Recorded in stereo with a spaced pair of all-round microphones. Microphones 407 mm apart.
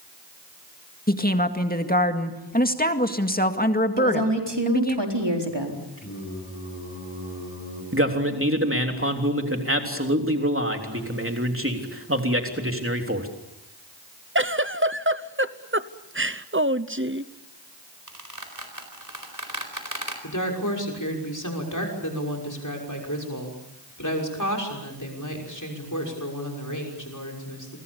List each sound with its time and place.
1.1 s a woman speaking: 20° left (ahead or behind), 2 m
4.0 s a woman speaking: 85° right, 4 m
6.0 s singing: 30° left (ahead or behind), 9.5 m
7.9 s a man speaking: 30° right (ahead or behind), 3.5 m
14.3 s a giggle: 30° right (ahead or behind), 0.8 m
18.1 s a squeak: 50° right (ahead or behind), 4.5 m
20.2 s a woman speaking: 50° left (ahead or behind), 6 m